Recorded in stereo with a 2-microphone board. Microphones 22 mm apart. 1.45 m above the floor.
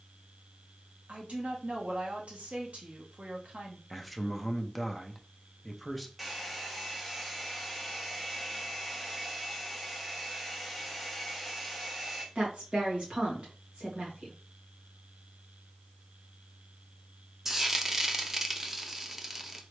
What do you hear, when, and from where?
1.1 s a woman speaking: 75° right (ahead or behind), 1.1 m
3.9 s a man speaking: centre (ahead or behind), 0.7 m
6.2 s a hair dryer: 5° right (ahead or behind), 0.9 m
12.3 s a woman speaking: 60° right (ahead or behind), 2 m
17.4 s frying: 15° right (ahead or behind), 0.5 m